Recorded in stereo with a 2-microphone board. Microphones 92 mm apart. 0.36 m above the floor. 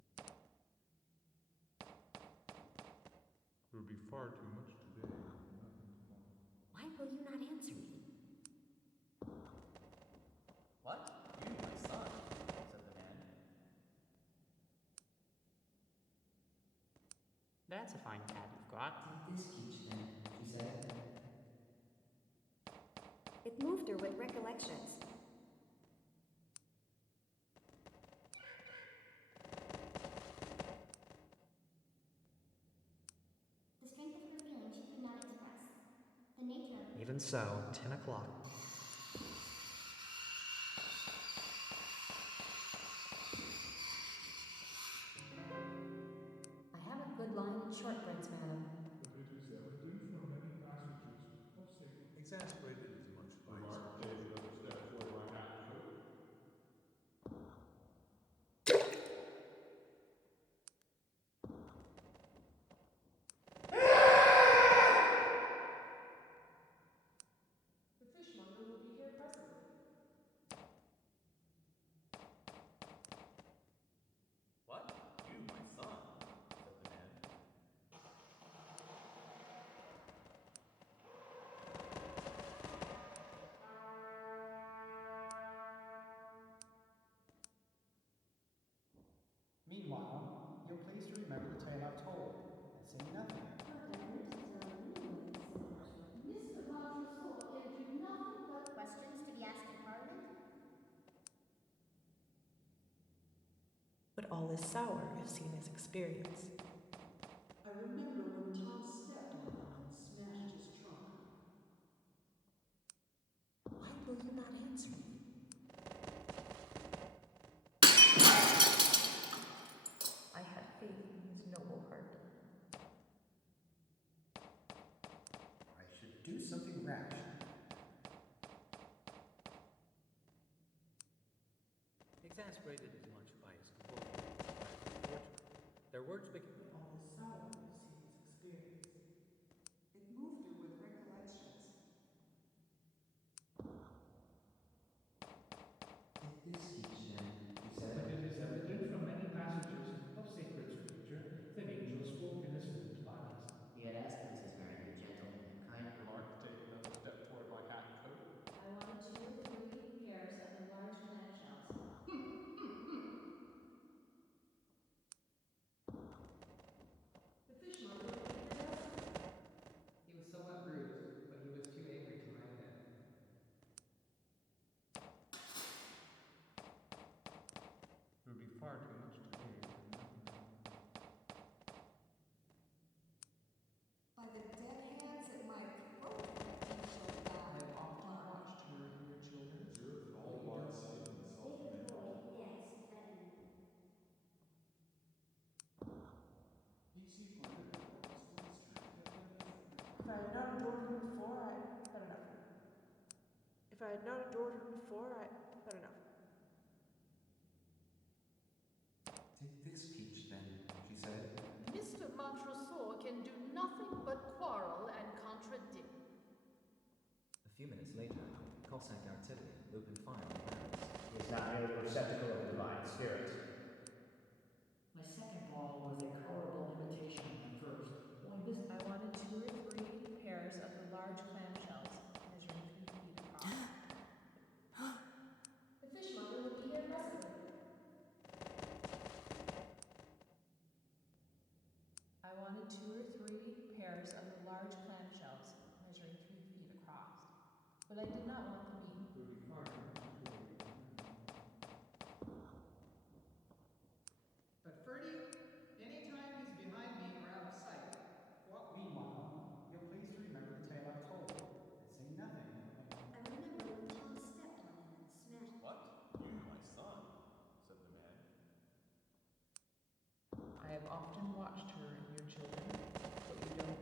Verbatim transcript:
It would be far too much today. Why will you not answer me? What? You, my son, said the man. That's a fine cat you've got. This teach them, she said. It moved her with recollections. The strength of her feeling she could not express. The nature of Even so, ten o'clock. I have a good line in shortbreads, madam. But it is evident from many passages of sacred. Exasperated as much by Meanwhile, you're pleased to remember the tale I've told, and say nothing. Mister Roger's can do nothing but questions to be asked in Parliament. But all is sour if seen as experience. I remember when Tom stepped on him and smashed his trunk. Why will you not answer me? Do something rash. Exasperated as much by his composure as by his misfortune, their words became all sour to see his experience. It moved her with recollections. Did this teach them, he said? But it is evident from many passages of sacred scripture that angels spoke in his wounded bodies. He had asked Princess Mary to be gentle and kind. Mark, take another step toward my hat and coat. I wanted two or three pairs of enlarged clamshells. The fishmonger was He was somewhat bruised, but he was too angry to mind him. It would be far too much to do. By the dead hands at my throat, you shall die. I often watched her and your children. Observed all Bard's sayings. If I had not adored her before, I had enough. If I had not adored her before, I had enough. Take this teach then, she said. Mister Montresor can do nothing but quarrel and contradict. A few minutes later, Cossack artillery opened fire on Paris. He is not merely a receptacle of the divine spirit. My second ball was a colorable imitation of my first. Why this? I wanted two or three pairs of the large clamshells, measuring three feet across. The fishmonger will be here presently. I wanted two or three pairs of the large clamshells, measuring three feet across. But I did not want the meat. But Ferdy, anytime he's behind me or out of sight, what? Meanwhile, you're pleased to remember the tale I've told, and say nothing. I remember when Tom stepped on him and smashed. What? You, my son, said the man. I have often watched her and your children, but you don't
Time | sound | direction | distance
3.7 | a man speaking | 15° left (ahead or behind) | 0.9 m
6.7 | a woman speaking | 15° right (ahead or behind) | 1.0 m
10.8 | a man speaking | 35° right (ahead or behind) | 1.6 m
17.7 | a man speaking | 10° right (ahead or behind) | 0.8 m
19.0 | a man speaking | 75° left (ahead or behind) | 5.5 m
23.4 | a woman speaking | 15° left (ahead or behind) | 0.8 m
28.3 | a bird | 60° right (ahead or behind) | 1.2 m
33.8 | a woman speaking | 70° right (ahead or behind) | 3 m
37.0 | a man speaking | 10° right (ahead or behind) | 0.9 m
38.4 | cutlery clinking | 60° right (ahead or behind) | 1.7 m
45.1 | a piano | 25° right (ahead or behind) | 0.5 m
46.7 | a woman speaking | 40° left (ahead or behind) | 1.6 m
49.0 | a man speaking | 65° right (ahead or behind) | 5.5 m
52.1 | a man speaking | 35° left (ahead or behind) | 1.4 m
53.5 | a man speaking | 30° right (ahead or behind) | 3 m
58.7 | a splash | 10° left (ahead or behind) | 0.5 m
63.7 | a scream | 30° left (ahead or behind) | 2 m
68.0 | a woman speaking | 40° left (ahead or behind) | 1.6 m
74.7 | a man speaking | 20° left (ahead or behind) | 1.7 m
77.9 | sawing | 15° right (ahead or behind) | 1.9 m
83.6 | a trumpet | 30° left (ahead or behind) | 7 m
89.7 | a man speaking | 50° right (ahead or behind) | 2.5 m
93.7 | a woman speaking | 65° left (ahead or behind) | 4 m
96.1 | a woman speaking | 40° left (ahead or behind) | 6 m
98.8 | a woman speaking | 25° right (ahead or behind) | 2 m
104.2 | a woman speaking | 5° left (ahead or behind) | 1.0 m
107.6 | a woman speaking | 65° right (ahead or behind) | 5 m
113.8 | a woman speaking | 45° left (ahead or behind) | 1.3 m
117.8 | breaking glass | 60° right (ahead or behind) | 0.9 m
120.3 | a woman speaking | 25° right (ahead or behind) | 1.9 m
125.7 | a man speaking | 25° left (ahead or behind) | 2.5 m
132.2 | a man speaking | 15° right (ahead or behind) | 0.9 m
136.6 | a woman speaking | 50° left (ahead or behind) | 4.5 m
139.9 | a woman speaking | 30° right (ahead or behind) | 3.5 m
146.2 | a man speaking | 65° left (ahead or behind) | 3.5 m
147.9 | a man speaking | 10° left (ahead or behind) | 6.5 m
153.8 | a man speaking | 30° right (ahead or behind) | 4 m
155.9 | a man speaking | 45° right (ahead or behind) | 2 m
158.6 | a woman speaking | 65° left (ahead or behind) | 7 m
162.1 | laughter | 70° right (ahead or behind) | 4 m
167.5 | a woman speaking | 15° left (ahead or behind) | 3.5 m
170.1 | a man speaking | 25° left (ahead or behind) | 5.5 m
175.3 | a splash | 55° left (ahead or behind) | 2 m
178.2 | a man speaking | 15° right (ahead or behind) | 1.7 m
184.2 | a woman speaking | 55° right (ahead or behind) | 3 m
187.4 | a woman speaking | 45° right (ahead or behind) | 3 m
189.7 | a man speaking | 10° left (ahead or behind) | 3 m
191.3 | a woman speaking | 10° left (ahead or behind) | 4 m
196.9 | a man speaking | 60° right (ahead or behind) | 2.5 m
200.0 | a woman speaking | 50° left (ahead or behind) | 2 m
203.7 | a woman speaking | 5° left (ahead or behind) | 0.9 m
209.4 | a man speaking | 25° left (ahead or behind) | 2.5 m
211.6 | a woman speaking | centre (ahead or behind) | 1.2 m
217.4 | a man speaking | 30° right (ahead or behind) | 1.0 m
221.1 | a man speaking | 40° left (ahead or behind) | 1.5 m
224.9 | a man speaking | 65° left (ahead or behind) | 4 m
228.7 | a woman speaking | 25° right (ahead or behind) | 2.0 m
233.4 | a gasp | 50° left (ahead or behind) | 0.6 m
235.8 | a woman speaking | 50° left (ahead or behind) | 2.0 m
242.2 | a woman speaking | 40° right (ahead or behind) | 1.6 m
249.1 | a man speaking | 80° right | 4 m
254.6 | a woman speaking | 5° right (ahead or behind) | 5 m
258.7 | a man speaking | 35° left (ahead or behind) | 3 m
263.1 | a woman speaking | centre (ahead or behind) | 4.5 m
265.6 | a man speaking | 50° right (ahead or behind) | 1.7 m
270.6 | a woman speaking | 15° right (ahead or behind) | 1.5 m